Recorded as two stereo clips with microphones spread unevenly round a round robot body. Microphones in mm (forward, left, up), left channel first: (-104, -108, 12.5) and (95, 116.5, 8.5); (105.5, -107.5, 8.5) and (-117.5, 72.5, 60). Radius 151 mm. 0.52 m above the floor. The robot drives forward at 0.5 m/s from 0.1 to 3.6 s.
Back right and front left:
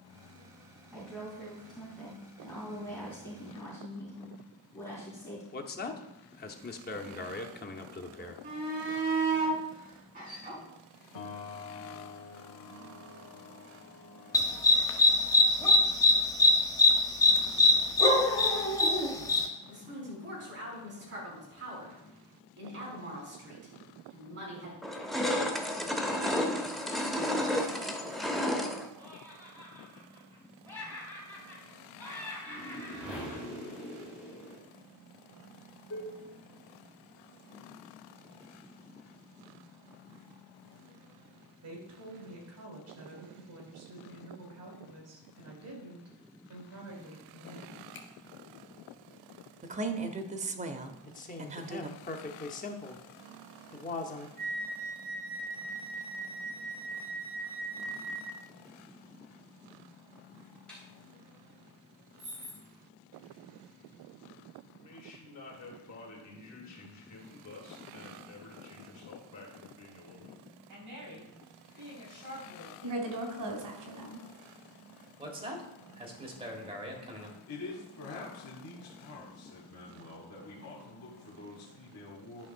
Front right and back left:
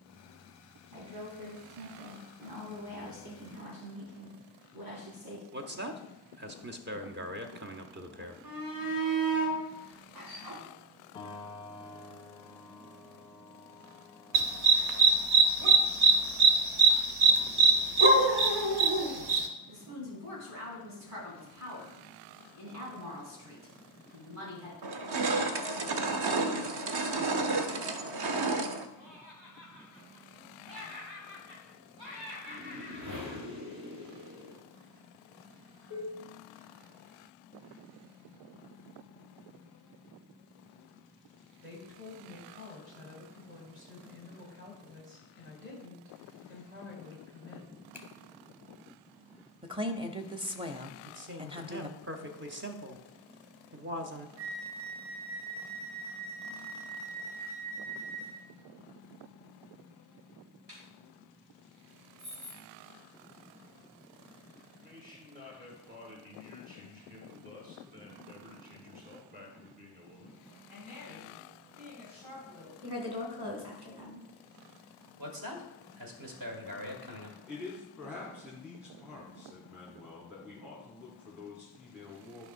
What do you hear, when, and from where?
0.9 s a woman speaking: 130° left, 3 m; by 5.4 s 145° left, 4 m
5.5 s a man speaking: 170° right, 0.8 m
8.4 s a shout: 115° left, 5 m
11.2 s a piano: 110° right, 0.8 m
14.3 s a dog barking: 150° left, 0.9 m
19.7 s a woman speaking: 105° left, 4.5 m
24.8 s crushing: 140° left, 0.7 m
29.0 s laughter: 145° left, 3.5 m
32.5 s a whoosh: 135° left, 2 m
35.9 s dishes clattering: straight behind, 3.5 m
41.6 s a woman speaking: 85° left, 2.5 m
47.9 s a finger snap: 125° right, 1.0 m
49.6 s a woman speaking: 65° left, 0.6 m
51.0 s a man speaking: straight behind, 1.0 m
54.4 s a flute: 110° left, 0.9 m
60.7 s a snare drum: 140° left, 3.5 m
62.2 s keys jangling: 95° left, 4.5 m
64.8 s a man speaking: 155° right, 2.5 m
70.7 s a woman speaking: 75° left, 4 m
72.8 s a woman speaking: 65° left, 2 m
75.2 s a man speaking: 120° left, 1.7 m
77.5 s a man speaking: 125° right, 1.7 m